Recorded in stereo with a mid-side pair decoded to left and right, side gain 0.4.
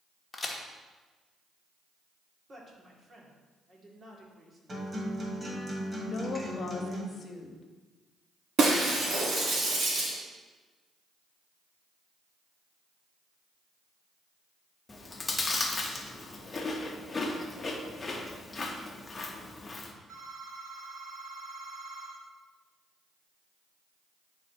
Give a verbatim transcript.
But, my friend, I did not agree so. No applause ensued.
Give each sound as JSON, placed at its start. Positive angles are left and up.
{"t": 0.3, "sound": "a crack", "azimuth_deg": 25, "distance_m": 1.3}
{"t": 2.5, "sound": "a woman speaking", "azimuth_deg": -40, "distance_m": 2.5}
{"t": 4.7, "sound": "a guitar", "azimuth_deg": -30, "distance_m": 2.0}
{"t": 6.0, "sound": "a woman speaking", "azimuth_deg": 50, "distance_m": 1.2}
{"t": 8.6, "sound": "breaking glass", "azimuth_deg": -60, "distance_m": 2.5}
{"t": 14.9, "sound": "chewing", "azimuth_deg": 35, "distance_m": 1.0}
{"t": 20.1, "sound": "a phone ringing", "azimuth_deg": -70, "distance_m": 2.0}